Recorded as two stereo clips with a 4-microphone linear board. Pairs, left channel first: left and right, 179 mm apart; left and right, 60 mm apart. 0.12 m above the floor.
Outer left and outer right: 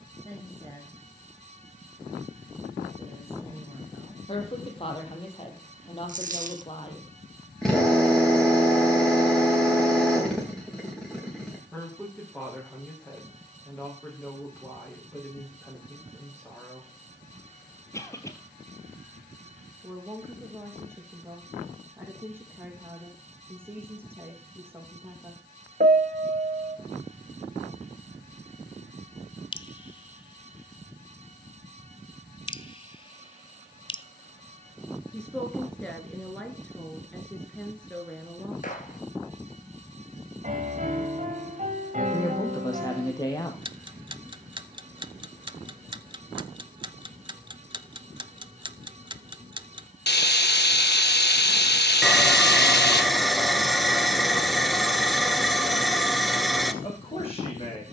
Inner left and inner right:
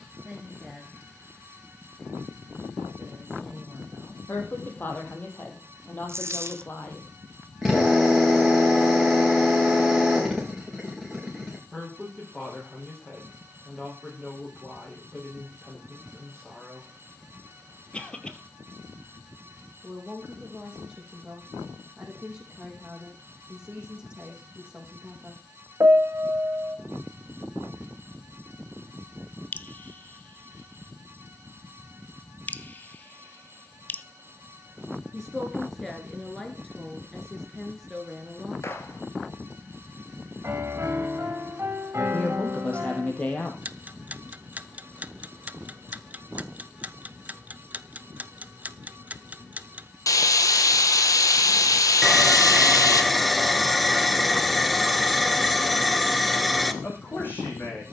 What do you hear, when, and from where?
0.2 s a woman speaking: 15° left (ahead or behind), 6.5 m
4.3 s a woman speaking: 30° left (ahead or behind), 3.5 m
6.1 s a dropped coin: 45° right (ahead or behind), 0.6 m
7.6 s a drill: 5° left (ahead or behind), 7.5 m
11.7 s a woman speaking: 5° left (ahead or behind), 8 m
17.9 s a cough: 15° left (ahead or behind), 2 m
19.8 s a woman speaking: 10° right (ahead or behind), 4.5 m
25.8 s a piano: 55° right (ahead or behind), 0.8 m
29.5 s dripping: 30° left (ahead or behind), 0.6 m
35.1 s a woman speaking: 5° left (ahead or behind), 2 m
38.6 s a gunshot: 50° left (ahead or behind), 2.5 m
40.4 s a piano: 40° right (ahead or behind), 3.5 m
42.1 s a man speaking: 20° left (ahead or behind), 3.5 m
43.6 s ticking: 25° right (ahead or behind), 0.6 m
50.1 s frying: 70° left (ahead or behind), 1.6 m
52.0 s sawing: centre (ahead or behind), 1.2 m
56.8 s a man speaking: 35° left (ahead or behind), 7.5 m